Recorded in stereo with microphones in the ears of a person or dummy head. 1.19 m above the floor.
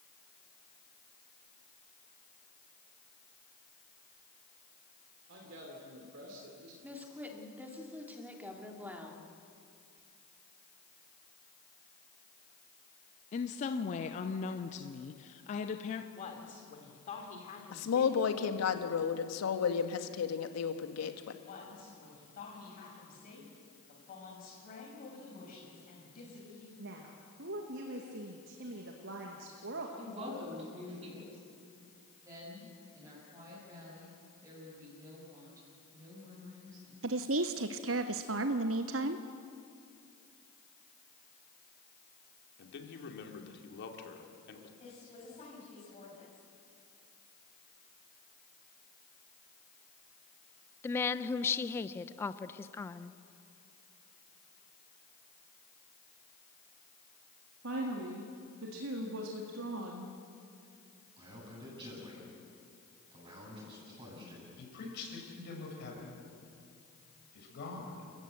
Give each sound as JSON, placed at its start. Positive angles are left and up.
{"t": 5.3, "sound": "a man speaking", "side_deg": -65, "distance_m": 3.0}
{"t": 6.8, "sound": "a woman speaking", "side_deg": -5, "distance_m": 2.5}
{"t": 13.3, "sound": "a woman speaking", "side_deg": 40, "distance_m": 0.8}
{"t": 16.1, "sound": "a woman speaking", "side_deg": 40, "distance_m": 3.0}
{"t": 17.7, "sound": "a woman speaking", "side_deg": 80, "distance_m": 1.6}
{"t": 21.4, "sound": "a woman speaking", "side_deg": 45, "distance_m": 7.5}
{"t": 26.8, "sound": "a woman speaking", "side_deg": -60, "distance_m": 1.8}
{"t": 30.0, "sound": "a woman speaking", "side_deg": -30, "distance_m": 8.0}
{"t": 32.2, "sound": "a woman speaking", "side_deg": -20, "distance_m": 6.5}
{"t": 37.0, "sound": "a woman speaking", "side_deg": -60, "distance_m": 0.8}
{"t": 42.6, "sound": "a man speaking", "side_deg": 60, "distance_m": 2.5}
{"t": 44.8, "sound": "a woman speaking", "side_deg": 30, "distance_m": 6.5}
{"t": 50.8, "sound": "a woman speaking", "side_deg": 15, "distance_m": 0.7}
{"t": 57.6, "sound": "a woman speaking", "side_deg": -85, "distance_m": 1.9}
{"t": 61.2, "sound": "a man speaking", "side_deg": -25, "distance_m": 9.0}
{"t": 64.6, "sound": "a man speaking", "side_deg": 60, "distance_m": 7.0}